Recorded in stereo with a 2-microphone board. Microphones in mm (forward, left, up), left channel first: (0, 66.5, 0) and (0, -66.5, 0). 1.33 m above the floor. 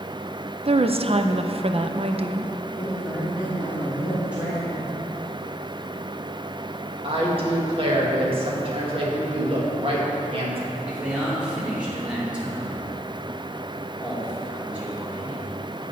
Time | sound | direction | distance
0.7 | a woman speaking | 45° right (ahead or behind) | 0.5 m
2.8 | a woman speaking | 10° right (ahead or behind) | 2.5 m
7.0 | a woman speaking | 45° right (ahead or behind) | 1.9 m
10.9 | a man speaking | 10° right (ahead or behind) | 3 m